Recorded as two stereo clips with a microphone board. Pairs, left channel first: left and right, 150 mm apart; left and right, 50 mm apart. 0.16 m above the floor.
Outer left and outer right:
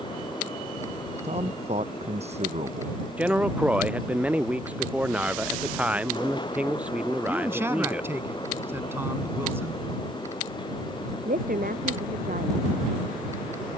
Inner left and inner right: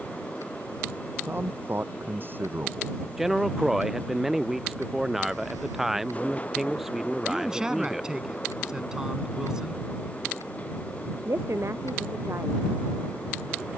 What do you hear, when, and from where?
1.2 s a man speaking: 45° right (ahead or behind)
3.2 s a man speaking: 10° right (ahead or behind)
7.3 s a man speaking: 15° right (ahead or behind)
11.2 s a woman speaking: 70° right (ahead or behind)